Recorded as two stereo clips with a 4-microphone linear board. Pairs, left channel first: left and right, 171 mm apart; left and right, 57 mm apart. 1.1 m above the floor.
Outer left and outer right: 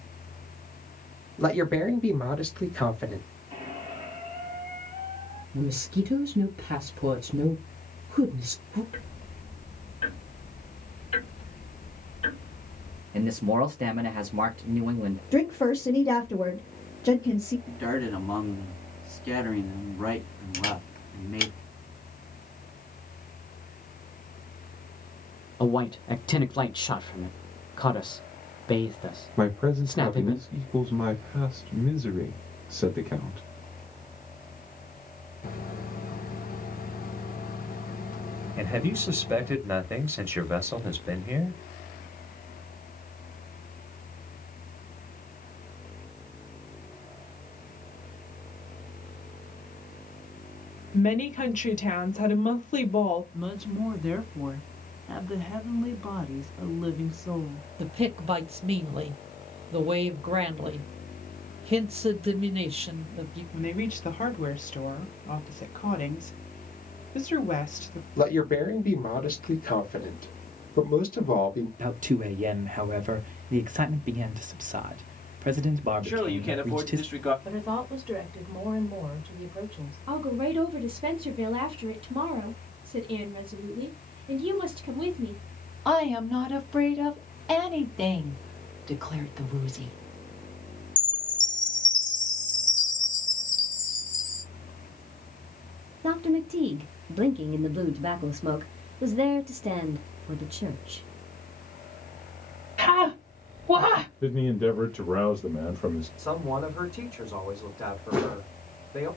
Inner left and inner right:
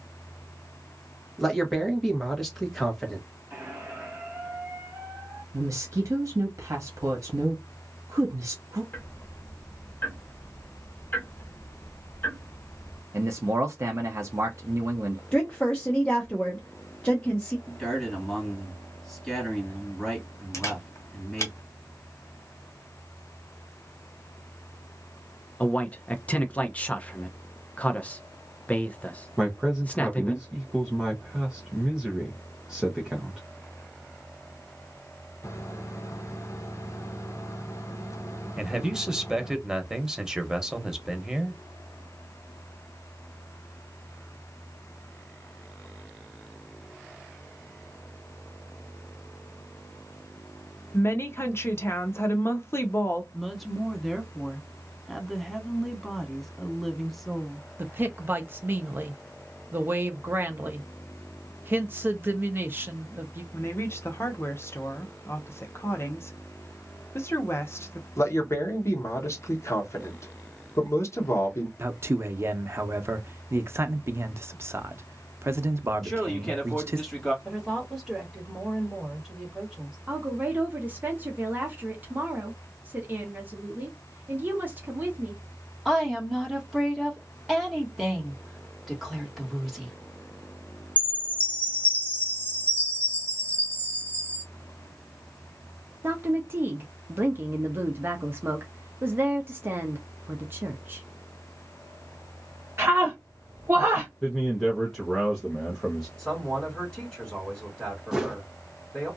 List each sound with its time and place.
1.4 s a man speaking: 5° left (ahead or behind), 1.1 m
3.5 s a squeak: 40° right (ahead or behind), 2 m
5.5 s a woman speaking: 65° right (ahead or behind), 1.0 m
8.9 s ticking: 35° left (ahead or behind), 0.8 m
13.1 s a man speaking: 55° right (ahead or behind), 0.6 m
15.3 s a woman speaking: 20° left (ahead or behind), 0.8 m
17.7 s a man speaking: 5° left (ahead or behind), 2 m
20.5 s a camera shutter: 60° left (ahead or behind), 1.3 m
25.6 s a man speaking: 25° left (ahead or behind), 0.5 m
29.4 s a man speaking: 5° right (ahead or behind), 0.8 m
35.4 s a microwave: 60° left (ahead or behind), 0.7 m
38.6 s a man speaking: 15° right (ahead or behind), 0.7 m
50.9 s a woman speaking: 50° left (ahead or behind), 0.7 m
53.3 s a woman speaking: centre (ahead or behind), 0.9 m
57.8 s a man speaking: 35° right (ahead or behind), 0.7 m
63.5 s a woman speaking: 50° left (ahead or behind), 0.9 m
68.2 s a man speaking: 55° left (ahead or behind), 1.0 m
71.8 s a man speaking: 50° right (ahead or behind), 0.6 m
76.0 s a man speaking: 5° left (ahead or behind), 2 m
77.5 s a woman speaking: 5° right (ahead or behind), 1.7 m
80.1 s a woman speaking: 30° right (ahead or behind), 1.0 m
85.8 s a woman speaking: centre (ahead or behind), 1.6 m
91.0 s a chime: 25° left (ahead or behind), 1.0 m
96.0 s a woman speaking: 40° right (ahead or behind), 0.7 m
102.8 s a scream: 45° right (ahead or behind), 1.1 m
104.2 s a man speaking: 5° left (ahead or behind), 0.8 m
106.2 s a man speaking: 10° left (ahead or behind), 2.0 m
108.1 s a whoosh: 10° right (ahead or behind), 0.9 m